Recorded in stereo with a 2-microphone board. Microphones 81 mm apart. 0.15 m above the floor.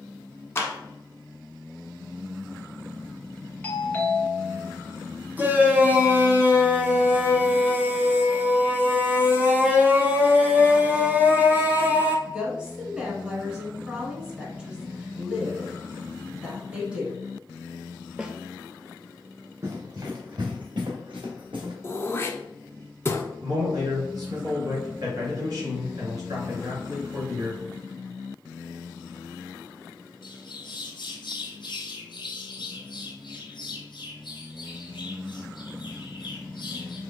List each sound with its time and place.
0.6 s a clap: 30° left (ahead or behind), 1.0 m
3.6 s a doorbell: 20° left (ahead or behind), 1.5 m
5.4 s a shout: 20° right (ahead or behind), 1.1 m
12.3 s a woman speaking: 15° right (ahead or behind), 1.4 m
18.2 s a snare drum: 10° right (ahead or behind), 0.6 m
19.6 s running footsteps: 40° right (ahead or behind), 1.7 m; by 21.7 s 85° right, 2.5 m
21.8 s throat clearing: 30° left (ahead or behind), 0.7 m
23.4 s a man speaking: 50° right (ahead or behind), 2 m
30.2 s a bird: 65° left (ahead or behind), 1.3 m